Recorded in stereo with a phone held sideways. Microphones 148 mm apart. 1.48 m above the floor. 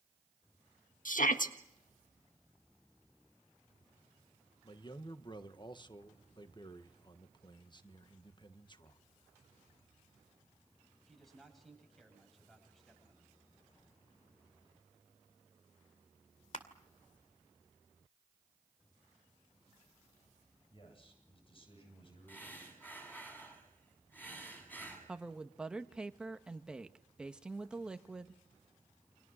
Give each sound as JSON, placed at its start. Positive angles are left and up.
{"t": 1.1, "sound": "a shout", "side_deg": 70, "distance_m": 1.5}
{"t": 4.6, "sound": "a man speaking", "side_deg": 35, "distance_m": 1.4}
{"t": 11.1, "sound": "a man speaking", "side_deg": 0, "distance_m": 9.0}
{"t": 16.5, "sound": "crushing", "side_deg": 60, "distance_m": 2.5}
{"t": 20.7, "sound": "a man speaking", "side_deg": 40, "distance_m": 9.0}
{"t": 22.3, "sound": "breathing", "side_deg": 15, "distance_m": 8.5}
{"t": 25.1, "sound": "a woman speaking", "side_deg": -5, "distance_m": 1.5}